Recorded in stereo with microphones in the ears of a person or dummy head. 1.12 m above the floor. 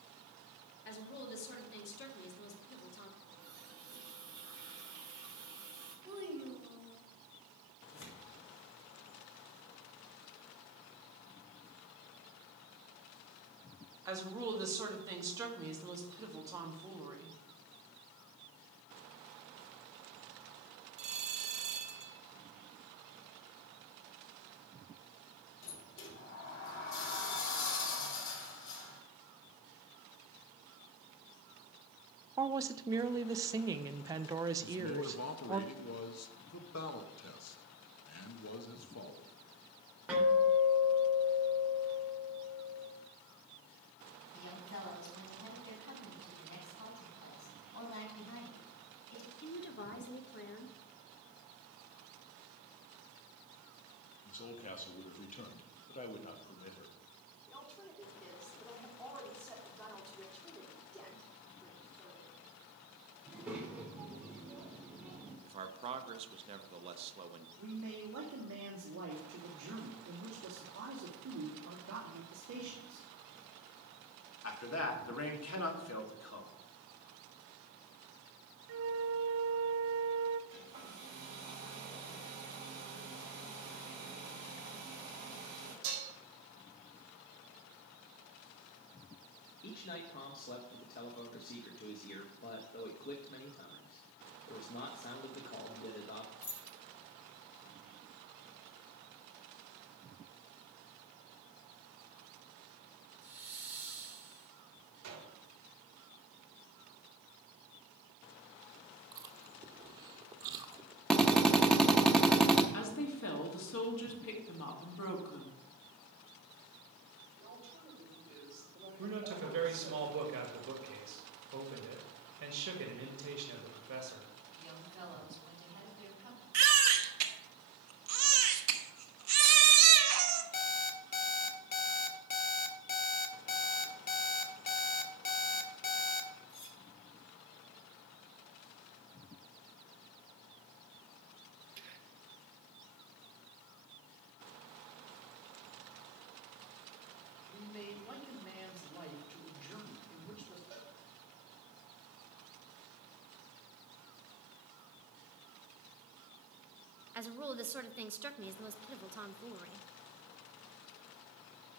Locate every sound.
0.8 s a woman speaking: 60° left (ahead or behind), 2 m
3.2 s a running tap: 25° right (ahead or behind), 2.5 m
6.0 s a child speaking: 20° right (ahead or behind), 2 m
7.9 s tearing paper: 65° left (ahead or behind), 2.0 m
14.1 s a woman speaking: 20° right (ahead or behind), 2.0 m
21.0 s a bell: 35° right (ahead or behind), 0.6 m
25.6 s a sliding door: 70° left (ahead or behind), 3 m
32.4 s a woman speaking: 20° right (ahead or behind), 0.5 m
34.6 s a man speaking: 85° left, 1.0 m
40.1 s a guitar: 10° right (ahead or behind), 2.5 m
44.3 s a woman speaking: 75° left (ahead or behind), 5.5 m
49.4 s a woman speaking: 50° left (ahead or behind), 1.2 m
54.2 s a man speaking: 40° left (ahead or behind), 1.2 m
57.5 s a woman speaking: 5° left (ahead or behind), 3 m
63.2 s a child speaking: 10° right (ahead or behind), 2.5 m
65.4 s a man speaking: 30° right (ahead or behind), 0.7 m
67.6 s a man speaking: 80° right, 1.9 m
74.4 s a man speaking: 80° left, 1.9 m
78.7 s a flute: 70° right (ahead or behind), 0.7 m
80.5 s a hair dryer: 35° right (ahead or behind), 5 m
85.8 s dishes clattering: 70° right (ahead or behind), 4.5 m
89.6 s a man speaking: 50° left (ahead or behind), 1.1 m
96.4 s keys jangling: 85° left, 3 m
103.2 s a hiss: 15° right (ahead or behind), 1.2 m
105.0 s a gunshot: 80° right, 2.5 m
109.1 s chewing: 25° right (ahead or behind), 1.0 m
111.1 s a drill: 5° left (ahead or behind), 0.8 m
112.7 s a woman speaking: 70° left (ahead or behind), 2.5 m
117.4 s a woman speaking: 35° right (ahead or behind), 5.5 m
119.0 s a man speaking: 70° right (ahead or behind), 1.5 m
124.5 s a woman speaking: 35° right (ahead or behind), 5 m
126.5 s a baby crying: 90° right, 1.1 m
130.5 s an alarm clock: 45° left (ahead or behind), 1.4 m
136.5 s cutlery clinking: 65° left (ahead or behind), 3 m
141.8 s whispering: 45° right (ahead or behind), 0.7 m
147.5 s a man speaking: 5° left (ahead or behind), 2.5 m
150.7 s a cowbell: 35° right (ahead or behind), 5 m
157.1 s a woman speaking: 10° right (ahead or behind), 0.6 m